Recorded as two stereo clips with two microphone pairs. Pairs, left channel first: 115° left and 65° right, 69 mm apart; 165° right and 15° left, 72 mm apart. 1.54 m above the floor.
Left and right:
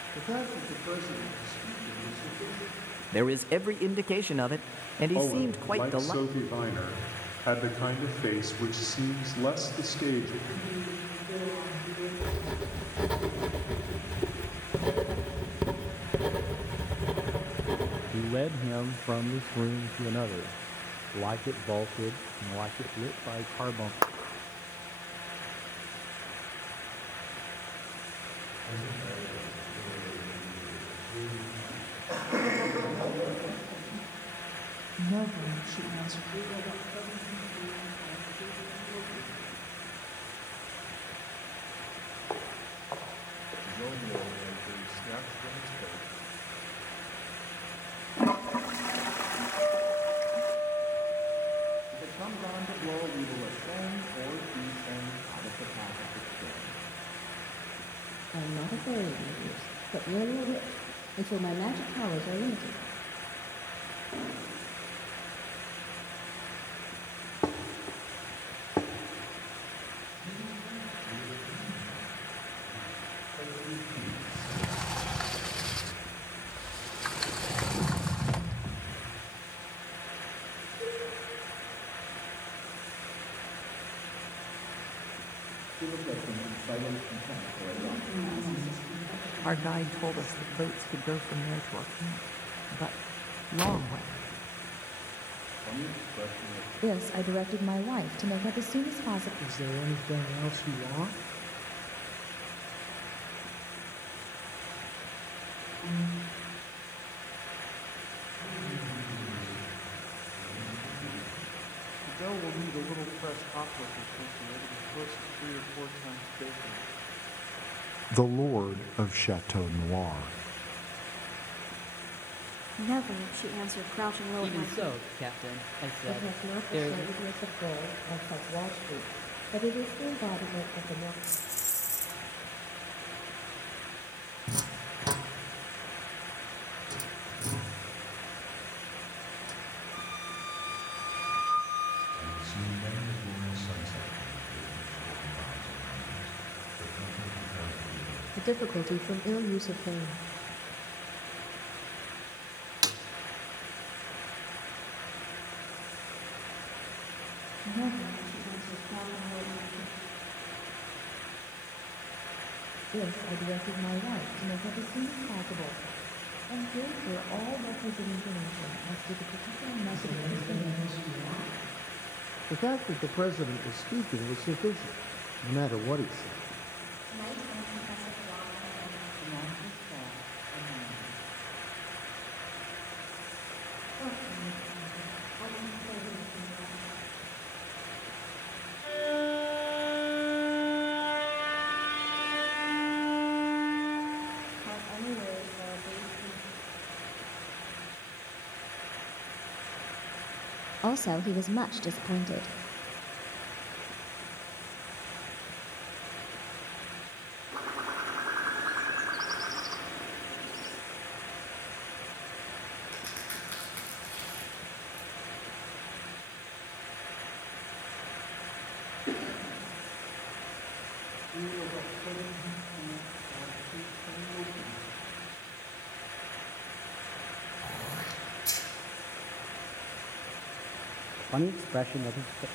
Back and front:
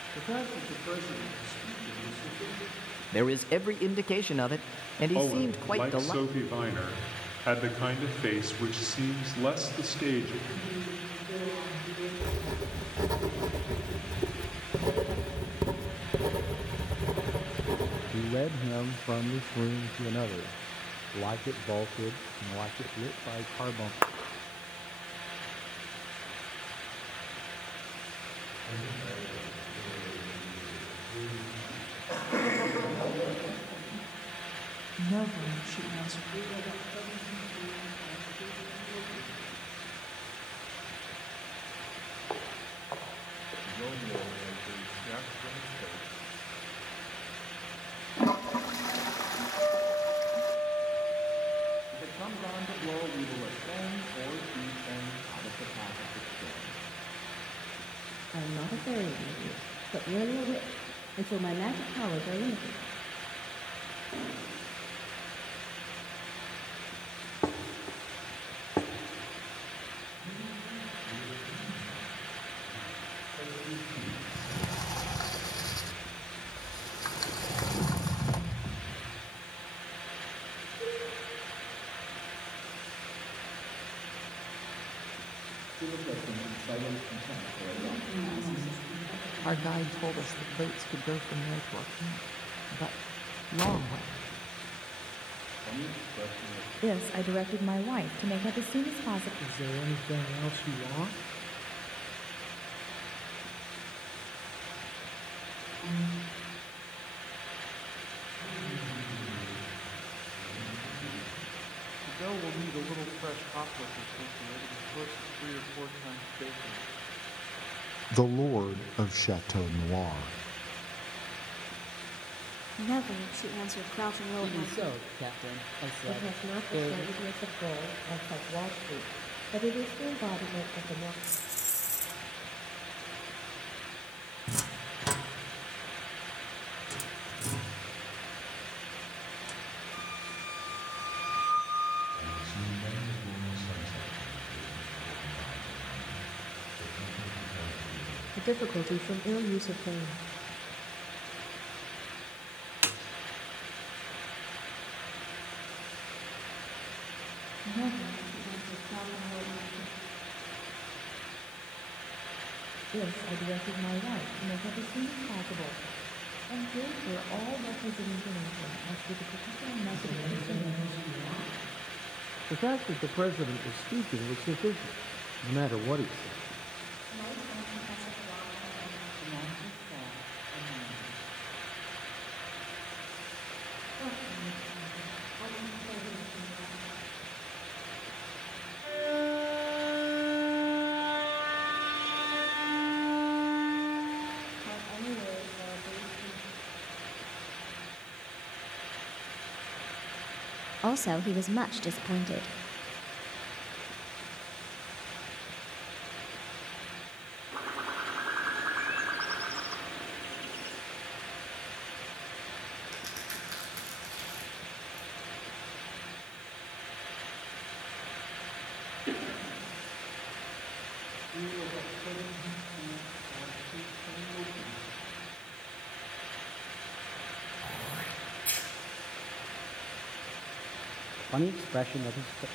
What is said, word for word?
The fact that the president is speaking. There is every indication of it, and he Owen, seemed quite like delighted. Sophie Viner, had the kind of face which seems less the stage. He led him from this room to another, like it vaulted and like it lit by carbuncle. Never should answer. If it comes on to blow, we will ascend or descend out of the path of the storm. I'm not afraid of you, but really a witch, and so my magic powers are limited. Our guide told us that boats could go from there to our camp, but long way. This I directed my wife to make up as soon as possible. Is there anything else you want? The dough will need a little fresh hot liquor circulated and toasted three or four times bacon. The Lord of Chateau Noir. Never, she answered, crouching low. Even so, Captain, I said, it has not the steadiness of gold as such Wall Street, but it is the embodiment of the milk. Difficulty from ill use of pain. This I directed my wife to make up as soon as possible, and gave her all requisite information as to the particular method of instrument. The fact that the president was speaking was sufficient, no matter what he said. Also, he was much disappointed. Funny expression of his face.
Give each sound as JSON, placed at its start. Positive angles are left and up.
{"t": 0.1, "sound": "a man speaking", "azimuth_deg": -95, "distance_m": 2.5}
{"t": 3.1, "sound": "a man speaking", "azimuth_deg": -105, "distance_m": 0.6}
{"t": 5.2, "sound": "a man speaking", "azimuth_deg": 90, "distance_m": 2.5}
{"t": 10.4, "sound": "a woman speaking", "azimuth_deg": -35, "distance_m": 7.0}
{"t": 12.2, "sound": "writing", "azimuth_deg": 5, "distance_m": 1.8}
{"t": 18.1, "sound": "a man speaking", "azimuth_deg": -135, "distance_m": 0.5}
{"t": 24.0, "sound": "a clap", "azimuth_deg": -45, "distance_m": 1.0}
{"t": 28.6, "sound": "a man speaking", "azimuth_deg": -50, "distance_m": 8.0}
{"t": 31.7, "sound": "laughter", "azimuth_deg": -115, "distance_m": 3.5}
{"t": 35.0, "sound": "a woman speaking", "azimuth_deg": -80, "distance_m": 2.5}
{"t": 36.3, "sound": "a man speaking", "azimuth_deg": 175, "distance_m": 4.5}
{"t": 42.3, "sound": "footsteps", "azimuth_deg": 145, "distance_m": 2.5}
{"t": 43.6, "sound": "a man speaking", "azimuth_deg": 135, "distance_m": 2.0}
{"t": 48.2, "sound": "a toilet flushing", "azimuth_deg": 165, "distance_m": 1.1}
{"t": 49.6, "sound": "a flute", "azimuth_deg": 145, "distance_m": 0.7}
{"t": 51.9, "sound": "a man speaking", "azimuth_deg": -95, "distance_m": 2.5}
{"t": 58.3, "sound": "a woman speaking", "azimuth_deg": 120, "distance_m": 1.5}
{"t": 64.1, "sound": "an explosion", "azimuth_deg": -20, "distance_m": 3.0}
{"t": 67.4, "sound": "dishes clattering", "azimuth_deg": 150, "distance_m": 1.3}
{"t": 70.1, "sound": "a man speaking", "azimuth_deg": 0, "distance_m": 9.5}
{"t": 74.1, "sound": "a sliding door", "azimuth_deg": -165, "distance_m": 0.9}
{"t": 80.8, "sound": "a cowbell", "azimuth_deg": -90, "distance_m": 4.5}
{"t": 85.8, "sound": "a man speaking", "azimuth_deg": -10, "distance_m": 3.0}
{"t": 87.7, "sound": "a woman speaking", "azimuth_deg": -35, "distance_m": 5.5}
{"t": 89.4, "sound": "a woman speaking", "azimuth_deg": 175, "distance_m": 0.9}
{"t": 93.6, "sound": "a gunshot", "azimuth_deg": -110, "distance_m": 0.9}
{"t": 95.5, "sound": "a man speaking", "azimuth_deg": -5, "distance_m": 3.0}
{"t": 96.8, "sound": "a woman speaking", "azimuth_deg": -50, "distance_m": 1.3}
{"t": 99.4, "sound": "a man speaking", "azimuth_deg": -105, "distance_m": 1.2}
{"t": 105.8, "sound": "a piano", "azimuth_deg": 85, "distance_m": 5.5}
{"t": 108.4, "sound": "a man speaking", "azimuth_deg": -5, "distance_m": 7.5}
{"t": 112.1, "sound": "a man speaking", "azimuth_deg": 80, "distance_m": 1.9}
{"t": 118.1, "sound": "a man speaking", "azimuth_deg": 170, "distance_m": 0.5}
{"t": 122.8, "sound": "a woman speaking", "azimuth_deg": -120, "distance_m": 1.0}
{"t": 124.4, "sound": "a man speaking", "azimuth_deg": 5, "distance_m": 1.1}
{"t": 126.1, "sound": "a woman speaking", "azimuth_deg": 105, "distance_m": 1.7}
{"t": 131.2, "sound": "keys jangling", "azimuth_deg": 155, "distance_m": 1.4}
{"t": 134.5, "sound": "a cupboard door", "azimuth_deg": -70, "distance_m": 1.1}
{"t": 139.9, "sound": "a flute", "azimuth_deg": -30, "distance_m": 7.0}
{"t": 142.1, "sound": "a man speaking", "azimuth_deg": -155, "distance_m": 6.0}
{"t": 148.4, "sound": "a woman speaking", "azimuth_deg": 150, "distance_m": 1.4}
{"t": 152.8, "sound": "a snare drum", "azimuth_deg": -45, "distance_m": 0.8}
{"t": 157.7, "sound": "a woman speaking", "azimuth_deg": -50, "distance_m": 3.0}
{"t": 162.9, "sound": "a woman speaking", "azimuth_deg": 135, "distance_m": 1.8}
{"t": 169.9, "sound": "a man speaking", "azimuth_deg": -35, "distance_m": 9.5}
{"t": 172.5, "sound": "a man speaking", "azimuth_deg": 80, "distance_m": 0.7}
{"t": 177.1, "sound": "a woman speaking", "azimuth_deg": -115, "distance_m": 7.5}
{"t": 179.2, "sound": "a woman speaking", "azimuth_deg": 50, "distance_m": 3.0}
{"t": 184.0, "sound": "a woman speaking", "azimuth_deg": 50, "distance_m": 6.0}
{"t": 188.8, "sound": "a violin", "azimuth_deg": 60, "distance_m": 4.5}
{"t": 194.6, "sound": "a woman speaking", "azimuth_deg": -165, "distance_m": 3.0}
{"t": 200.8, "sound": "a woman speaking", "azimuth_deg": 105, "distance_m": 0.9}
{"t": 207.5, "sound": "a bird", "azimuth_deg": -45, "distance_m": 0.9}
{"t": 212.9, "sound": "a crack", "azimuth_deg": 50, "distance_m": 7.0}
{"t": 219.1, "sound": "a cough", "azimuth_deg": 75, "distance_m": 4.5}
{"t": 221.3, "sound": "a man speaking", "azimuth_deg": 55, "distance_m": 3.5}
{"t": 227.6, "sound": "throat clearing", "azimuth_deg": 130, "distance_m": 2.5}
{"t": 231.2, "sound": "a man speaking", "azimuth_deg": -55, "distance_m": 0.6}